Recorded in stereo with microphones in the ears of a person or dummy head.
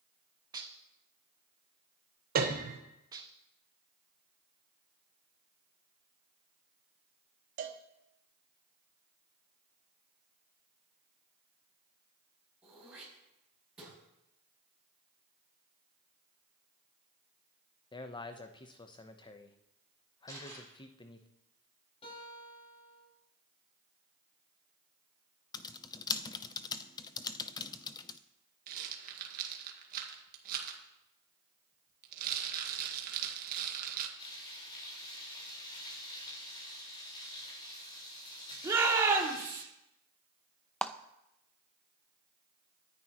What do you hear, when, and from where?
0.5 s dishes clattering: 25° right (ahead or behind), 1.0 m
2.4 s a piano: 45° right (ahead or behind), 1.3 m
7.6 s a cowbell: 40° right (ahead or behind), 0.9 m
12.6 s throat clearing: 10° right (ahead or behind), 7.5 m
17.9 s a man speaking: 25° left (ahead or behind), 1.0 m
20.3 s a camera shutter: 20° left (ahead or behind), 9.5 m
22.0 s a guitar: 25° left (ahead or behind), 6.5 m
25.5 s typing on a keyboard: 15° left (ahead or behind), 0.7 m
28.7 s a rattle: 55° right (ahead or behind), 1.8 m
34.2 s frying: 25° left (ahead or behind), 6 m
38.6 s a shout: 25° right (ahead or behind), 2.5 m
40.8 s a clap: centre (ahead or behind), 0.6 m